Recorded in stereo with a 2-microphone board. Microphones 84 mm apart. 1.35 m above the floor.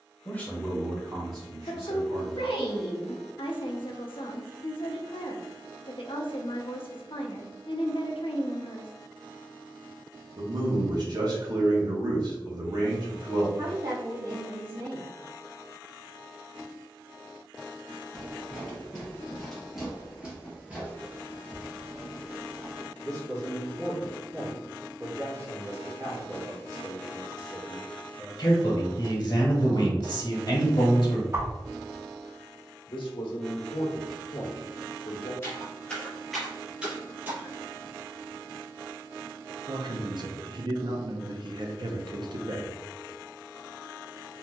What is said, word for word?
Wish I will more costume, she said heartily. Rain! I sang several songs, and so did Clara. But they all said my voice was finer and in better training than hers. The moon was just clearing the roofs of the range of dwellings. How did that old man know his name? This was an important point, for Jefferson was the capital of the state of Mississippi. Carefully, he examined the wing to see if any bones were... This was an important point, for Jefferson. Buck admitted he did not know that he had ever tasted better.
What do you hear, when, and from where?
0.2 s a man speaking: 25° left (ahead or behind), 0.9 m; by 2.6 s 85° right, 1.6 m
1.7 s a woman speaking: 85° left, 1.0 m
3.4 s a woman speaking: 85° left, 0.7 m
10.4 s a man speaking: 55° right (ahead or behind), 1.0 m
13.6 s a woman speaking: 60° right (ahead or behind), 0.8 m
18.1 s footsteps: 15° left (ahead or behind), 1.9 m; by 22.9 s 35° right (ahead or behind), 1.8 m
23.0 s a man speaking: 45° right (ahead or behind), 1.9 m
28.4 s a man speaking: 65° left (ahead or behind), 1.3 m
31.3 s a whoosh: 35° right (ahead or behind), 0.6 m
32.9 s a man speaking: 80° left, 1.1 m
35.4 s footsteps: 25° left (ahead or behind), 1.4 m; by 37.5 s 25° right (ahead or behind), 1.9 m
39.7 s a man speaking: 60° right (ahead or behind), 0.6 m